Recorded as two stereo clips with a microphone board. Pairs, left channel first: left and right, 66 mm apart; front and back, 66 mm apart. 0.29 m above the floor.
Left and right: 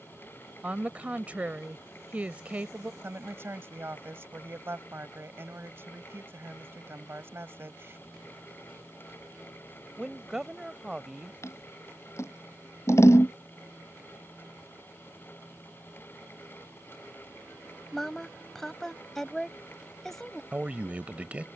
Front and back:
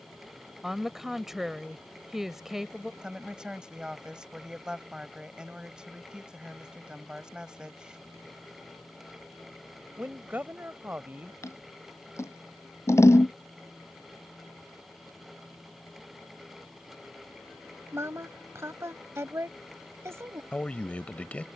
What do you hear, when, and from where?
0.6 s a woman speaking: 100° right
3.0 s a woman speaking: 110° right
10.0 s a woman speaking: 160° right
11.4 s scissors: 45° left
17.9 s a woman speaking: 170° left
20.5 s a man speaking: 45° right